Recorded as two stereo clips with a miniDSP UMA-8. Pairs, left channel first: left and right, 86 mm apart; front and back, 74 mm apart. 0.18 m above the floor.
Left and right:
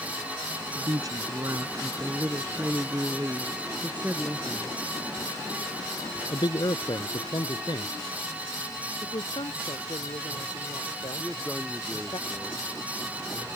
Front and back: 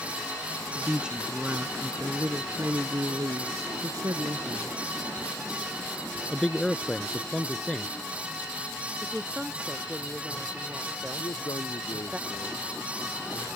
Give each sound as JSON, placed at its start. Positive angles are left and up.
{"t": 0.8, "sound": "a woman speaking", "azimuth_deg": -100}
{"t": 6.3, "sound": "a man speaking", "azimuth_deg": 80}
{"t": 9.0, "sound": "a woman speaking", "azimuth_deg": 100}
{"t": 11.2, "sound": "a man speaking", "azimuth_deg": -10}